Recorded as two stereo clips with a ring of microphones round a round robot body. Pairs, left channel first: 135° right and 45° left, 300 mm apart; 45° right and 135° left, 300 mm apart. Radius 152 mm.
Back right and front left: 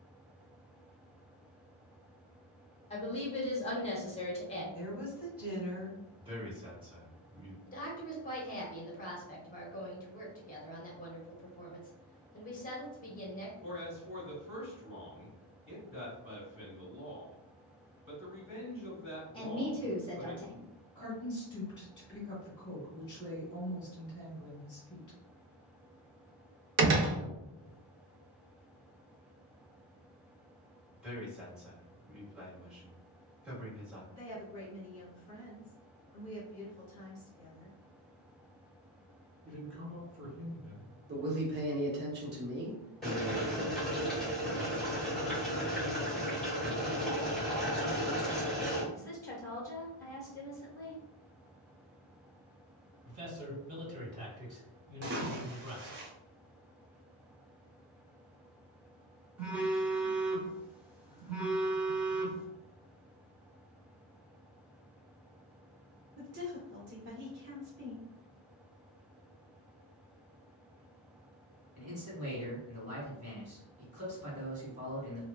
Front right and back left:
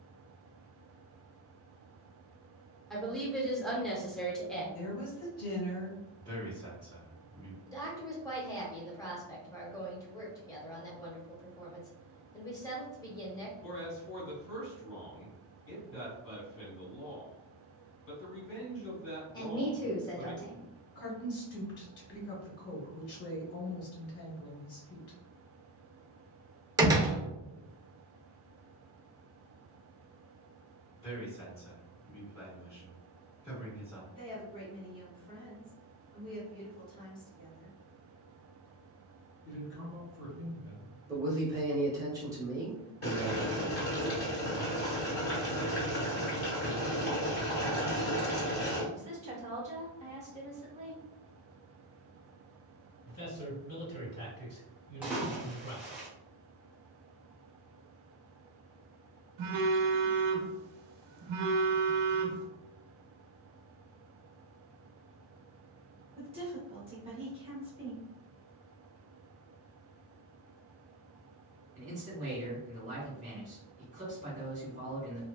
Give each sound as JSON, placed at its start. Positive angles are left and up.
{"t": 2.9, "sound": "a woman speaking", "azimuth_deg": -130, "distance_m": 0.8}
{"t": 4.7, "sound": "a woman speaking", "azimuth_deg": -35, "distance_m": 1.6}
{"t": 6.2, "sound": "a man speaking", "azimuth_deg": 5, "distance_m": 1.4}
{"t": 7.7, "sound": "a woman speaking", "azimuth_deg": -110, "distance_m": 0.9}
{"t": 13.6, "sound": "a man speaking", "azimuth_deg": -15, "distance_m": 1.7}
{"t": 19.3, "sound": "a woman speaking", "azimuth_deg": -95, "distance_m": 1.2}
{"t": 20.9, "sound": "a woman speaking", "azimuth_deg": -65, "distance_m": 1.5}
{"t": 26.8, "sound": "a door slam", "azimuth_deg": 65, "distance_m": 0.6}
{"t": 30.9, "sound": "a man speaking", "azimuth_deg": -35, "distance_m": 1.4}
{"t": 34.1, "sound": "a woman speaking", "azimuth_deg": -100, "distance_m": 1.4}
{"t": 39.5, "sound": "a man speaking", "azimuth_deg": -10, "distance_m": 2.0}
{"t": 41.1, "sound": "a man speaking", "azimuth_deg": 65, "distance_m": 1.0}
{"t": 43.0, "sound": "boiling", "azimuth_deg": -45, "distance_m": 1.5}
{"t": 48.9, "sound": "a woman speaking", "azimuth_deg": 160, "distance_m": 0.9}
{"t": 53.0, "sound": "a man speaking", "azimuth_deg": 0, "distance_m": 1.9}
{"t": 55.0, "sound": "a splash", "azimuth_deg": 55, "distance_m": 1.2}
{"t": 59.4, "sound": "a phone buzzing", "azimuth_deg": 130, "distance_m": 0.6}
{"t": 66.2, "sound": "a woman speaking", "azimuth_deg": 75, "distance_m": 1.1}
{"t": 71.8, "sound": "a man speaking", "azimuth_deg": 90, "distance_m": 1.6}